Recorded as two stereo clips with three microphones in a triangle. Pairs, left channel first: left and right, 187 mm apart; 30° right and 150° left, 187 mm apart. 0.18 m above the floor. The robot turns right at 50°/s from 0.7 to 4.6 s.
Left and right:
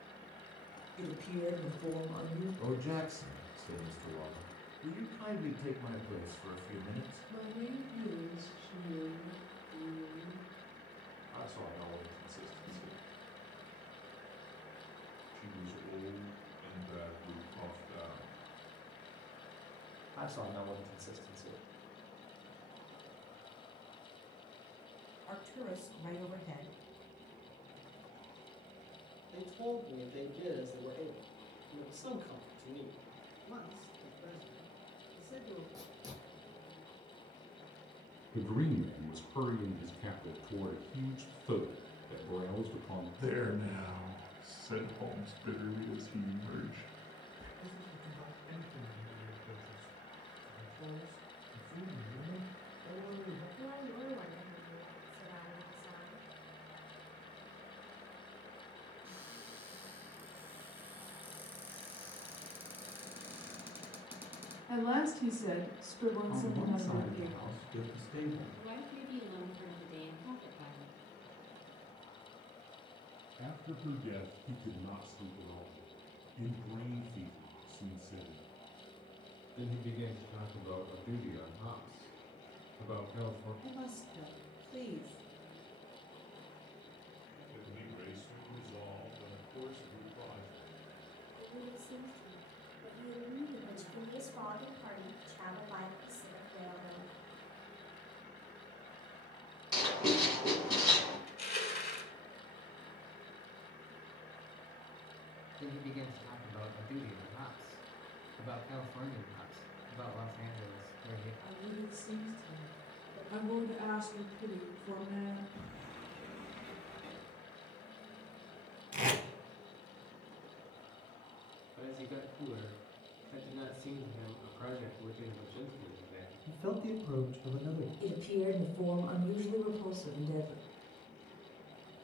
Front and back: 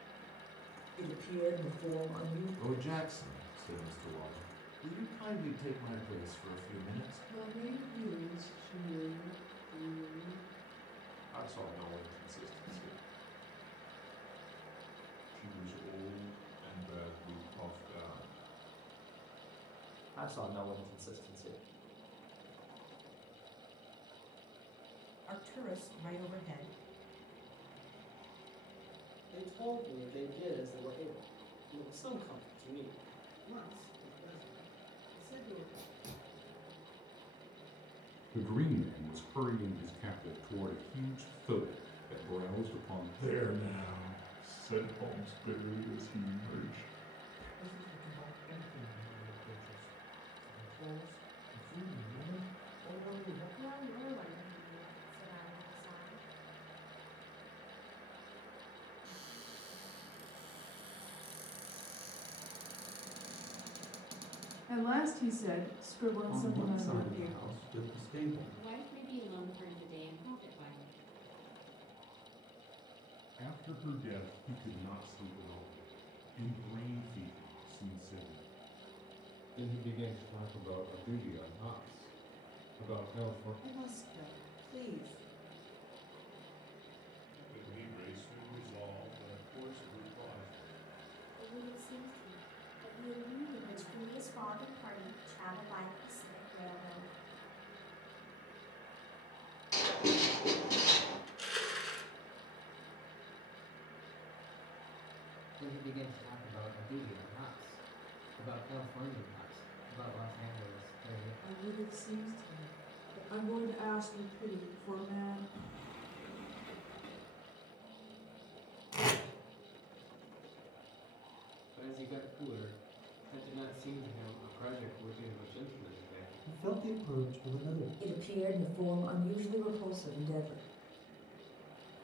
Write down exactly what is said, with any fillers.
It appeared in the form unusual. Oh, Jackson, said Mister Waller, will you kindly take my place for a few minutes? My name is Hugh. I saw no inconsistency. She was old and badly puffed out. I saw no inconsistency. Arcturus right overhead. They told me they did as they were able. And it was some comfort to me. Once, the president, he said they were. The green man was hurrying his captive toward a huge thoat that browsed upon the There now, said Holmes bitterly as he emerged. Doesn't it about anything in your approaches? Clothes, and food, and women? Or only what? No, the only one that can do it, said I with a sigh. At last he said, scribbling something on the paper. The stable. The wife may be alone during the day and profit by it. After her death, he could not sleep at all. In brain fever, soon said it. Then he began to talk about a duty on Haas. About California. I must go, please. Quickly, Ray soon resolved on a course of reply. It really seems to me that he agreed in which previous following party traveled by the Pacific Railroad. Then he began to talk about a duty on Haas. About California Haas. About Los Angeles. I really seems to me that I'm going to ask for pity for a man. But as he got cooler, that did not seem to him a project worthy of a gentleman today. He felt the approach of another. It appeared in a form unusually repulsive and deadly.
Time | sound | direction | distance
1.0 | a woman speaking | 5° right | 1.2 m
2.6 | a man speaking | 135° right | 1.1 m
7.3 | a woman speaking | 95° right | 1.3 m
11.3 | a man speaking | 120° right | 1.1 m
12.7 | a snare drum | 150° left | 1.1 m
15.3 | a man speaking | 155° left | 1.8 m
20.2 | a man speaking | 140° right | 1.2 m
25.3 | a woman speaking | 50° left | 1.2 m
29.3 | a man speaking | 65° right | 1.3 m
33.4 | a man speaking | 170° right | 1.6 m
35.7 | writing | 160° right | 1.3 m
38.3 | a man speaking | 100° left | 1.0 m
43.2 | a man speaking | 40° right | 1.2 m
47.6 | a man speaking | 140° right | 1.7 m
53.6 | a woman speaking | 150° left | 1.3 m
59.0 | a cupboard door | 160° right | 0.7 m
64.7 | a woman speaking | 110° left | 1.0 m
66.3 | a man speaking | 125° left | 1.4 m
68.5 | a woman speaking | 70° right | 1.7 m
73.4 | a man speaking | 60° right | 1.9 m
79.5 | a man speaking | 175° right | 1.8 m
83.6 | a woman speaking | 170° left | 1.6 m
87.4 | a man speaking | 145° left | 1.3 m
91.3 | a woman speaking | 115° left | 1.1 m
93.5 | a woman speaking | 115° right | 1.1 m
99.7 | writing | 75° right | 1.6 m
101.3 | crushing | 60° left | 0.5 m
105.6 | a man speaking | straight behind | 1.2 m
111.4 | a woman speaking | 165° left | 1.3 m
113.3 | a woman speaking | 100° right | 1.5 m
115.5 | a sliding door | 110° right | 1.9 m
118.9 | tape being pulled | 90° right | 0.6 m
121.8 | a man speaking | 155° right | 1.3 m
126.5 | a man speaking | 30° right | 1.0 m
128.0 | a woman speaking | 120° left | 1.2 m